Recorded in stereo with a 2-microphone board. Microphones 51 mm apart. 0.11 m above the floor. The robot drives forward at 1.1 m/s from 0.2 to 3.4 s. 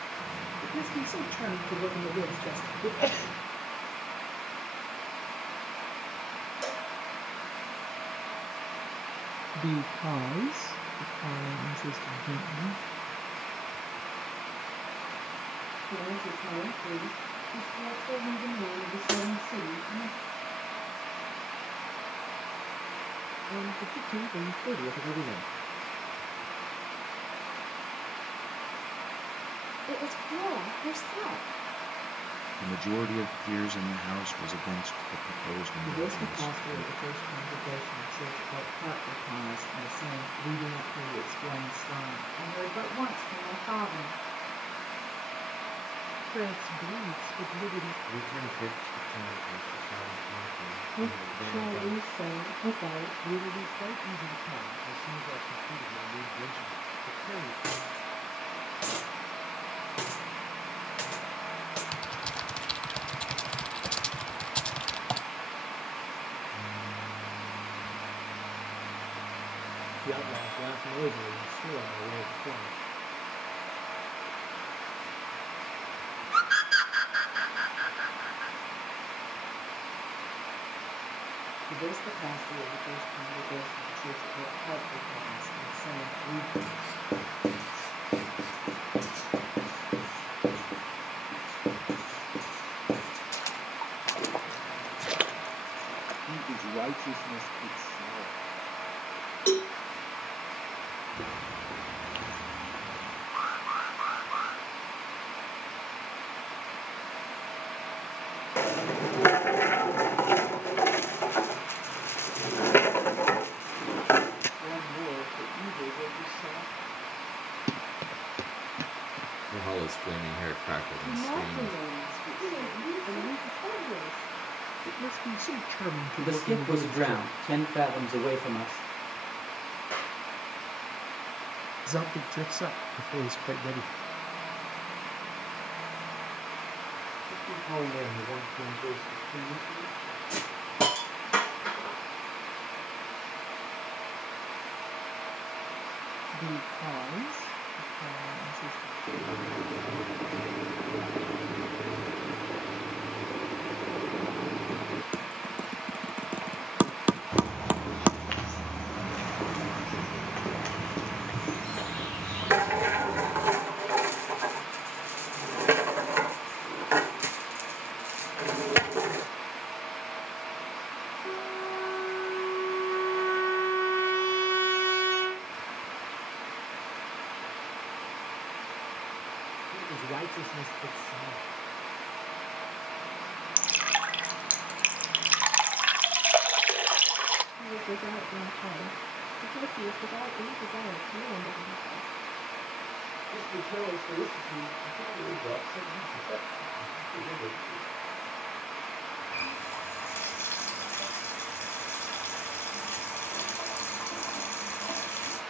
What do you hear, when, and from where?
0.6 s a man speaking: 45° left (ahead or behind), 2.5 m; by 2.7 s 25° left (ahead or behind), 4 m
2.8 s a sneeze: 55° left (ahead or behind), 3 m; by 3.3 s 60° left (ahead or behind), 3 m
6.6 s a cowbell: 5° left (ahead or behind), 2.0 m
9.6 s a woman speaking: 15° right (ahead or behind), 1.3 m
15.9 s a woman speaking: 20° left (ahead or behind), 6 m
19.1 s a dropped coin: 10° left (ahead or behind), 8.5 m
23.5 s a man speaking: 30° right (ahead or behind), 1.5 m
29.9 s a woman speaking: 5° left (ahead or behind), 5 m
32.6 s a man speaking: 15° left (ahead or behind), 1.1 m
35.9 s a woman speaking: 20° right (ahead or behind), 5.5 m
42.4 s a woman speaking: 15° left (ahead or behind), 6 m
46.3 s a woman speaking: 25° right (ahead or behind), 1.1 m
48.1 s a man speaking: 40° left (ahead or behind), 6 m
51.0 s a woman speaking: 45° left (ahead or behind), 4 m
53.2 s a man speaking: 25° right (ahead or behind), 1.2 m
57.6 s a dropped coin: 15° left (ahead or behind), 8 m
61.9 s typing on a keyboard: 20° left (ahead or behind), 0.6 m
66.3 s a microwave: 40° left (ahead or behind), 2.0 m
70.0 s a man speaking: 35° right (ahead or behind), 1.5 m
76.3 s a scream: 10° right (ahead or behind), 2.5 m
81.7 s a woman speaking: 15° left (ahead or behind), 6.5 m
86.5 s writing: 5° left (ahead or behind), 4.5 m
93.3 s footsteps: 85° left, 2.5 m; by 96.2 s 70° right (ahead or behind), 2.0 m
96.3 s a man speaking: 60° right (ahead or behind), 2 m
99.5 s a cowbell: 50° left (ahead or behind), 3.5 m
101.2 s a bird: 40° right (ahead or behind), 0.9 m
103.3 s an alarm: 15° left (ahead or behind), 8 m
108.6 s a rattle: 50° left (ahead or behind), 0.6 m
114.6 s a woman speaking: 20° right (ahead or behind), 3 m
117.7 s running footsteps: 75° right (ahead or behind), 0.6 m; by 119.3 s 60° right (ahead or behind), 1.7 m
119.5 s a man speaking: 5° left (ahead or behind), 1.9 m
121.0 s a woman speaking: 45° left (ahead or behind), 4 m
122.4 s a woman speaking: 5° right (ahead or behind), 4.5 m
124.8 s a man speaking: 50° left (ahead or behind), 2 m
126.2 s a man speaking: 10° left (ahead or behind), 8 m
129.9 s a clap: 35° left (ahead or behind), 4.5 m
131.9 s a man speaking: 15° right (ahead or behind), 1.2 m
137.3 s a man speaking: 5° left (ahead or behind), 9.5 m
140.3 s a hiss: 15° left (ahead or behind), 8.5 m
146.3 s a woman speaking: 50° right (ahead or behind), 2 m
149.1 s boiling: 20° right (ahead or behind), 1.2 m
155.1 s typing on a keyboard: 30° right (ahead or behind), 0.9 m
157.3 s a bird: 25° left (ahead or behind), 3 m
162.5 s a rattle: 50° right (ahead or behind), 1.6 m
168.8 s tapping: 50° right (ahead or behind), 1.2 m
171.2 s a trumpet: 55° left (ahead or behind), 3.5 m
179.7 s a man speaking: 35° left (ahead or behind), 2.5 m
183.6 s dripping: 30° right (ahead or behind), 0.7 m
187.5 s a woman speaking: 50° left (ahead or behind), 3 m
193.3 s a woman speaking: centre (ahead or behind), 9 m
199.3 s a running tap: 50° left (ahead or behind), 3 m